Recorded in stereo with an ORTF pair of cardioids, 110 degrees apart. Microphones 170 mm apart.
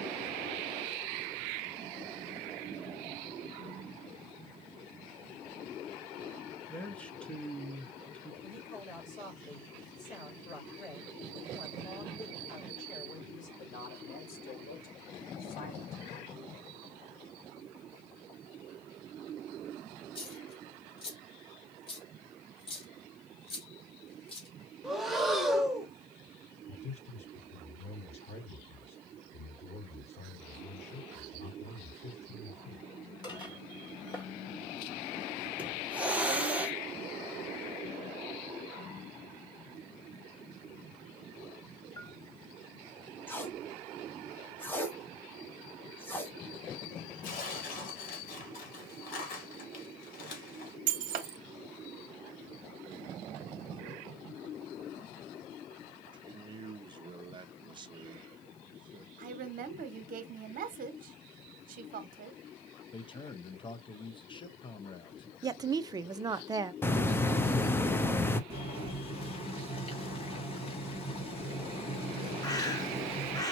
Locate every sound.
6.7 s a man speaking: 5° left, 1.3 m
8.4 s a man speaking: 50° left, 3.5 m
13.6 s a man speaking: 65° left, 1.8 m
20.1 s a dropped coin: 35° left, 3 m
24.8 s breathing: straight ahead, 1.2 m
26.7 s a man speaking: 40° left, 4.5 m
33.2 s dishes clattering: 25° left, 1.9 m
35.6 s a hiss: 10° right, 0.9 m
42.0 s a bell: 25° left, 1.0 m
43.3 s tape being pulled: 10° left, 1.4 m
47.2 s tearing paper: 60° left, 2 m
50.9 s breaking glass: 50° right, 1.4 m
56.1 s a man speaking: 30° right, 1.0 m
59.2 s a woman speaking: 55° right, 1.4 m
62.9 s a man speaking: 30° left, 0.9 m
65.4 s a woman speaking: 20° right, 0.6 m
66.8 s a hiss: 15° left, 0.6 m
68.5 s boiling: 35° left, 2 m
72.4 s a bird: 20° left, 1.0 m